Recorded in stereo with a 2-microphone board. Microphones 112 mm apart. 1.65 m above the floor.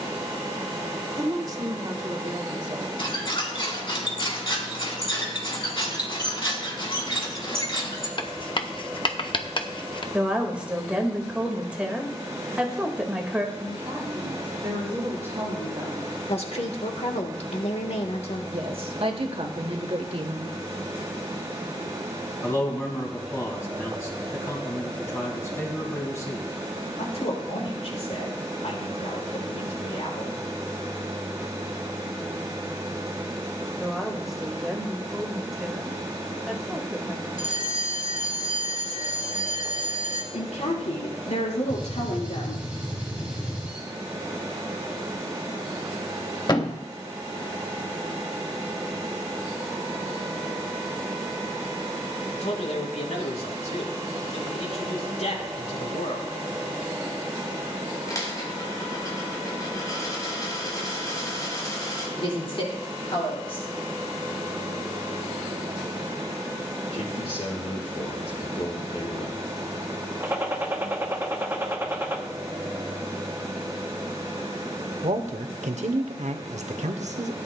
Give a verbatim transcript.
How much do you have to avail yourself? Though I was still deadly cold with terror, I plucked at my curtain. They're a little chilly now. Those creeds were prevalent, and they remain until... Yes, I do comprehend a great deal. A low murmur of applause announced that the compliment of the tribe was favorably received. Up to a point, she said. I can tell that it is reality. Though I was still deadly cold with terror, I plucked at my curtain. In khaki, there is little telling them. I told her there would be another result, too. It would introduce death into the world. It is insipid, colorless. Keep these ceremony forms before the thing left. Walter continued to act as the Countess's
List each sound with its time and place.
1.1 s a woman speaking: 25° right (ahead or behind), 1.1 m; by 2.9 s 45° right (ahead or behind), 1.8 m
3.0 s a squeak: 45° left (ahead or behind), 2 m
8.2 s writing: 45° left (ahead or behind), 0.7 m
10.1 s a woman speaking: 10° right (ahead or behind), 1.8 m
13.6 s a woman speaking: 25° right (ahead or behind), 7 m
16.3 s a woman speaking: 60° left (ahead or behind), 1.4 m
18.5 s a woman speaking: 55° right (ahead or behind), 1.2 m
22.4 s a man speaking: 25° left (ahead or behind), 2 m
27.0 s a man speaking: 65° left (ahead or behind), 5.5 m
33.8 s a woman speaking: 5° right (ahead or behind), 1.9 m
37.4 s a bell: 85° left, 1.1 m
40.3 s a woman speaking: 75° left (ahead or behind), 4.5 m
41.7 s a gunshot: 10° right (ahead or behind), 5 m
46.5 s a thud: 35° left (ahead or behind), 1.3 m
52.3 s a man speaking: 85° left, 4 m
58.1 s a dropped coin: 35° left (ahead or behind), 4 m
62.2 s a woman speaking: 50° left (ahead or behind), 5 m
66.9 s a man speaking: 60° left (ahead or behind), 5 m
70.2 s a gunshot: 20° right (ahead or behind), 1.1 m
75.0 s a man speaking: 80° right, 0.9 m